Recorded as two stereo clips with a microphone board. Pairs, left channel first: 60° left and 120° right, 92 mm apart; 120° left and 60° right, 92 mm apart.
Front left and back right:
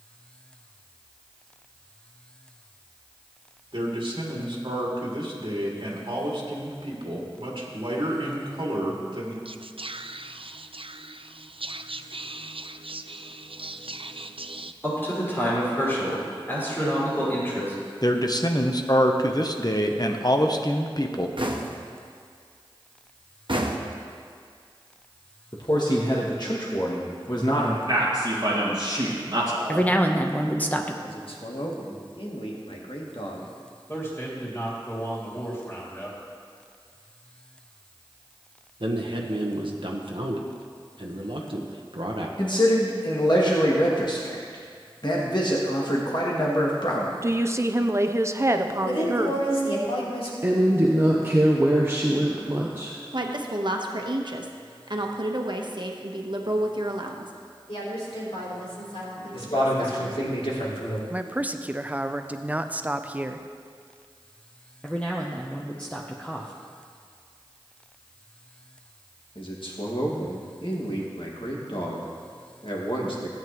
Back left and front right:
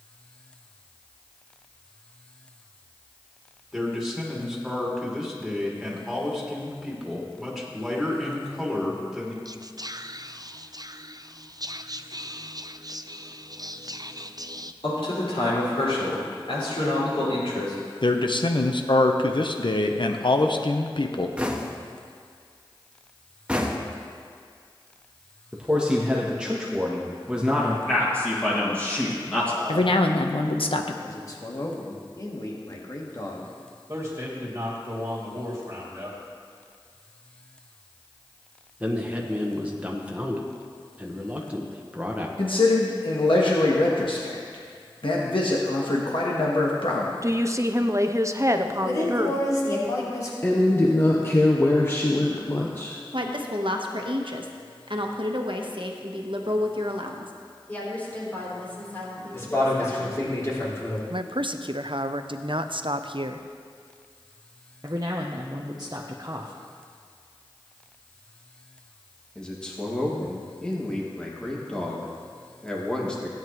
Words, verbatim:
Their descendants are to this day an olive-skinned people, much lighter in color than up to the time of Herschel, astronomical interest. Their descendants are to this day an olive-skinned people. The porcine head of the church warden was not an axe, see if I don't shoot, not every now and then one would stop to presents swung over in week my great daughter. Thurston did not go on the wolf roundup. Then the headman was dumbfounded and reluctantly brought out. Considered in leisurely retrospect, that visit offered quite a number of problems. Do you see him lay his head upon the earth? Ellen did not care where she went much. Why, this will last for ages, and I'll put it away safe and be liberal with your allowance. The others stood by the listen silently. This bottom is completely different from it. My persecutor, however, did not stop here. Every now and then one would stop to cough. As it swung open, in leaped my great dog. At once the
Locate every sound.
3.7 s a man speaking: 150° right, 2.5 m
9.4 s whispering: 105° right, 0.5 m
14.8 s a man speaking: 125° left, 5 m
18.0 s a man speaking: 100° left, 0.8 m
21.4 s knocking: 135° right, 0.9 m
25.5 s a man speaking: 20° left, 1.1 m
27.9 s a man speaking: 165° right, 2.0 m
29.7 s a man speaking: 130° left, 1.0 m
31.0 s a man speaking: 70° left, 1.7 m
33.9 s a man speaking: 5° right, 2.5 m
38.8 s a man speaking: 135° right, 1.1 m
42.4 s a man speaking: 95° left, 1.2 m
47.2 s a woman speaking: 85° right, 0.6 m
48.8 s a woman speaking: 70° left, 3 m
50.4 s a woman speaking: straight behind, 0.9 m
53.1 s a woman speaking: 85° right, 1.1 m
57.7 s a woman speaking: 50° left, 4 m
59.3 s a man speaking: 65° left, 3 m
61.1 s a man speaking: 50° right, 0.5 m
64.8 s a man speaking: 15° right, 0.8 m
69.3 s a man speaking: 40° left, 2.0 m